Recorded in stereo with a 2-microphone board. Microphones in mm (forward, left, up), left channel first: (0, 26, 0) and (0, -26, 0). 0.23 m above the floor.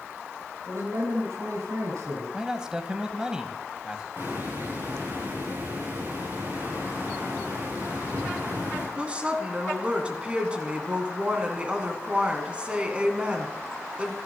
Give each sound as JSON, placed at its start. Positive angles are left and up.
{"t": 0.7, "sound": "a man speaking", "side_deg": -75, "distance_m": 5.0}
{"t": 2.3, "sound": "a man speaking", "side_deg": -15, "distance_m": 1.0}
{"t": 4.2, "sound": "a hiss", "side_deg": -45, "distance_m": 7.0}
{"t": 9.0, "sound": "a woman speaking", "side_deg": -20, "distance_m": 1.6}